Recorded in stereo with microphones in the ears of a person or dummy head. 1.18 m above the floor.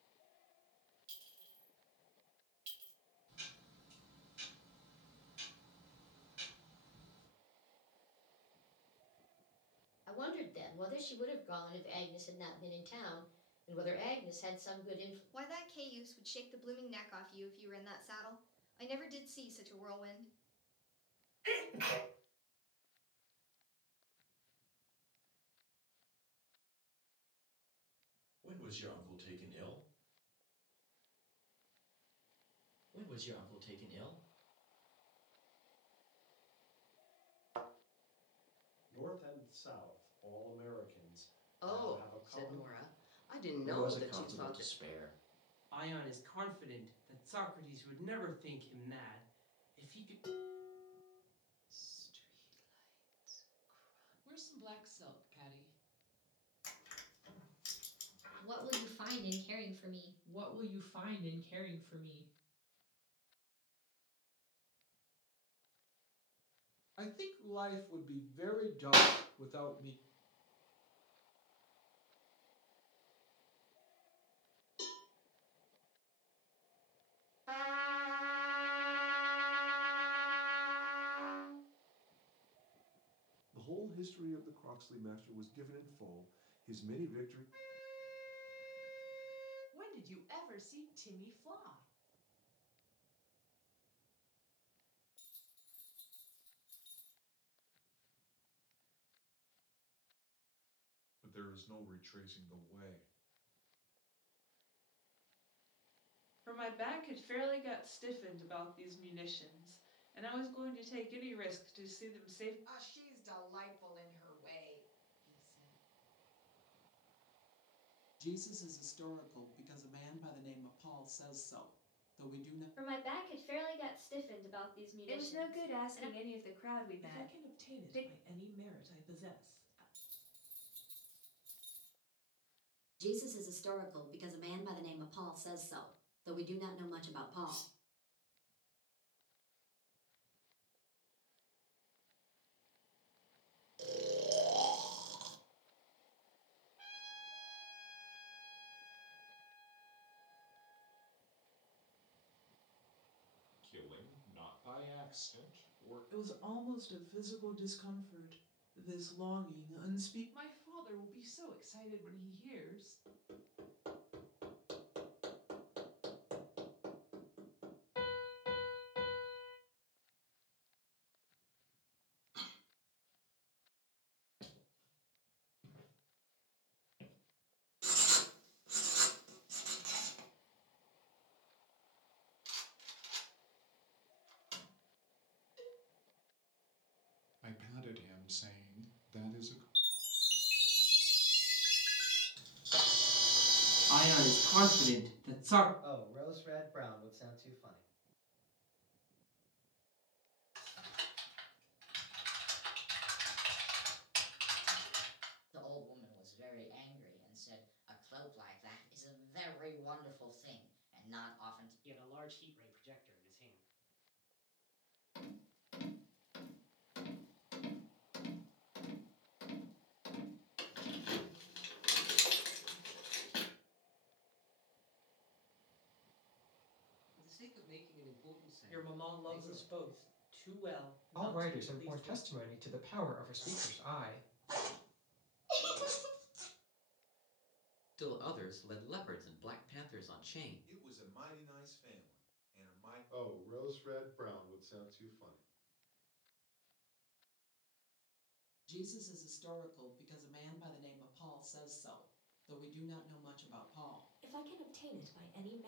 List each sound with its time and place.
1.1 s a clink: 55° right (ahead or behind), 1.9 m
3.3 s ticking: 50° right (ahead or behind), 1.4 m
10.1 s a woman speaking: 40° left (ahead or behind), 1.2 m
15.3 s a woman speaking: 5° left (ahead or behind), 0.8 m
21.4 s a sneeze: 55° right (ahead or behind), 1.9 m
28.4 s a man speaking: 35° right (ahead or behind), 1.5 m
32.9 s a man speaking: 50° right (ahead or behind), 1.9 m
37.5 s a thud: 35° right (ahead or behind), 0.5 m
38.9 s a man speaking: 55° left (ahead or behind), 1.1 m
41.6 s a woman speaking: 65° left (ahead or behind), 0.7 m
43.6 s a man speaking: 20° right (ahead or behind), 0.7 m
45.7 s a man speaking: 55° right (ahead or behind), 1.1 m
50.2 s dishes clattering: 25° left (ahead or behind), 1.0 m
51.7 s whispering: 65° right (ahead or behind), 1.2 m
54.2 s a woman speaking: 25° right (ahead or behind), 1.0 m
56.6 s crushing: 65° left (ahead or behind), 1.1 m
58.4 s a woman speaking: 60° right (ahead or behind), 1.1 m
60.2 s a woman speaking: 20° right (ahead or behind), 1.3 m
67.0 s a man speaking: 20° left (ahead or behind), 0.7 m
68.9 s a clap: 20° right (ahead or behind), 0.8 m
74.8 s a cowbell: 20° left (ahead or behind), 0.9 m
77.5 s a trumpet: 10° right (ahead or behind), 0.6 m
83.5 s a man speaking: 75° right (ahead or behind), 0.5 m
87.5 s a flute: centre (ahead or behind), 0.9 m
89.7 s a woman speaking: 15° right (ahead or behind), 0.7 m
95.2 s keys jangling: 35° left (ahead or behind), 1.0 m
101.2 s a man speaking: 10° left (ahead or behind), 1.0 m
106.5 s a woman speaking: 5° left (ahead or behind), 1.2 m
112.7 s a woman speaking: 55° right (ahead or behind), 1.3 m
118.2 s a woman speaking: 80° left, 0.9 m
122.8 s a woman speaking: 10° left (ahead or behind), 1.3 m
125.1 s a woman speaking: 55° left (ahead or behind), 0.7 m
127.0 s a woman speaking: 60° right (ahead or behind), 1.0 m
129.9 s keys jangling: 45° right (ahead or behind), 1.5 m
133.0 s a woman speaking: 85° right, 1.3 m
137.5 s cutlery clinking: 20° right (ahead or behind), 0.8 m
143.8 s snoring: 75° right (ahead or behind), 0.5 m
146.8 s a trumpet: 5° right (ahead or behind), 1.5 m
153.6 s a man speaking: 30° right (ahead or behind), 1.7 m
156.1 s a woman speaking: 75° right (ahead or behind), 1.2 m
160.3 s a woman speaking: centre (ahead or behind), 0.8 m
163.1 s hammering: 40° right (ahead or behind), 1.4 m
167.9 s a piano: 25° left (ahead or behind), 0.8 m
172.3 s a cough: 60° right (ahead or behind), 1.0 m
174.4 s footsteps: 25° right (ahead or behind), 1.2 m; by 177.1 s 25° left (ahead or behind), 1.5 m
177.8 s writing: 70° right (ahead or behind), 0.8 m
182.4 s a rattle: 35° right (ahead or behind), 1.2 m
185.6 s a cowbell: 65° right (ahead or behind), 1.8 m
187.4 s a man speaking: 30° right (ahead or behind), 0.6 m
189.8 s a chime: 10° right (ahead or behind), 1.7 m
192.4 s a camera shutter: 20° right (ahead or behind), 0.5 m
193.9 s a man speaking: 35° right (ahead or behind), 1.8 m
195.8 s a man speaking: 15° right (ahead or behind), 1.5 m
200.6 s typing on a keyboard: 45° right (ahead or behind), 0.9 m
205.5 s a man speaking: 70° right (ahead or behind), 0.9 m
211.8 s a man speaking: 40° right (ahead or behind), 1.7 m
215.2 s a rattle: 60° left (ahead or behind), 0.8 m
220.6 s keys jangling: 65° left (ahead or behind), 0.9 m
227.2 s a man speaking: 55° right (ahead or behind), 2 m
228.7 s a woman speaking: 10° left (ahead or behind), 1.5 m
231.2 s a man speaking: 15° right (ahead or behind), 1.2 m
233.4 s a zipper: 15° right (ahead or behind), 0.5 m
235.5 s a giggle: 30° right (ahead or behind), 1.6 m
238.0 s a man speaking: 55° left (ahead or behind), 0.9 m
240.7 s a man speaking: 30° right (ahead or behind), 1.5 m
243.1 s a man speaking: 50° right (ahead or behind), 1.9 m
248.7 s a woman speaking: 30° left (ahead or behind), 1.3 m
254.2 s a woman speaking: 40° right (ahead or behind), 1.4 m